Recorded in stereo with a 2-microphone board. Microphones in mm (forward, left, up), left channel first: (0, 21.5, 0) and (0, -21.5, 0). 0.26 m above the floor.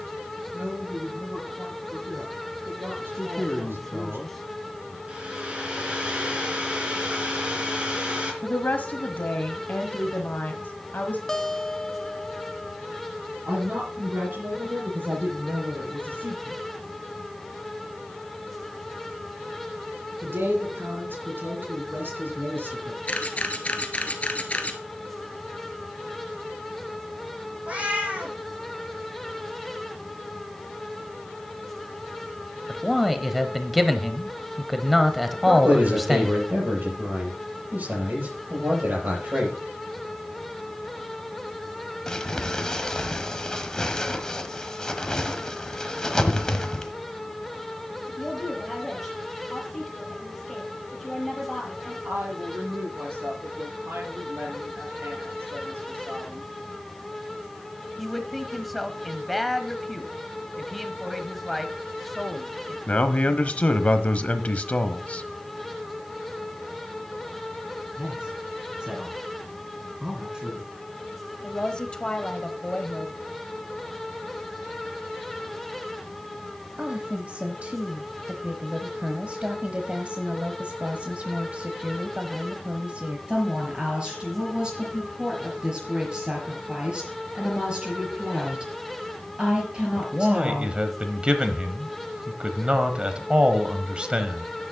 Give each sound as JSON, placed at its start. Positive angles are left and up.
{"t": 0.5, "sound": "a woman speaking", "side_deg": -70, "distance_m": 4.5}
{"t": 3.2, "sound": "a man speaking", "side_deg": 5, "distance_m": 1.6}
{"t": 5.1, "sound": "a hair dryer", "side_deg": -25, "distance_m": 3.5}
{"t": 8.4, "sound": "a woman speaking", "side_deg": 45, "distance_m": 1.9}
{"t": 11.3, "sound": "a guitar", "side_deg": 10, "distance_m": 0.8}
{"t": 13.4, "sound": "a woman speaking", "side_deg": -60, "distance_m": 5.5}
{"t": 20.2, "sound": "a man speaking", "side_deg": -60, "distance_m": 3.0}
{"t": 23.1, "sound": "a camera shutter", "side_deg": 35, "distance_m": 1.7}
{"t": 27.7, "sound": "a cat meowing", "side_deg": -35, "distance_m": 3.0}
{"t": 32.7, "sound": "a man speaking", "side_deg": 0, "distance_m": 0.9}
{"t": 35.5, "sound": "a man speaking", "side_deg": -50, "distance_m": 7.5}
{"t": 42.1, "sound": "crumpling", "side_deg": 15, "distance_m": 1.3}
{"t": 48.1, "sound": "a woman speaking", "side_deg": 0, "distance_m": 6.5}
{"t": 52.0, "sound": "a woman speaking", "side_deg": -70, "distance_m": 6.5}
{"t": 58.0, "sound": "a man speaking", "side_deg": 0, "distance_m": 1.2}
{"t": 62.9, "sound": "a man speaking", "side_deg": 30, "distance_m": 1.1}
{"t": 68.0, "sound": "a man speaking", "side_deg": -20, "distance_m": 3.5}
{"t": 71.4, "sound": "a woman speaking", "side_deg": 20, "distance_m": 1.0}
{"t": 76.8, "sound": "a woman speaking", "side_deg": -30, "distance_m": 1.1}
{"t": 83.3, "sound": "a woman speaking", "side_deg": -20, "distance_m": 5.0}
{"t": 90.0, "sound": "a man speaking", "side_deg": -25, "distance_m": 1.2}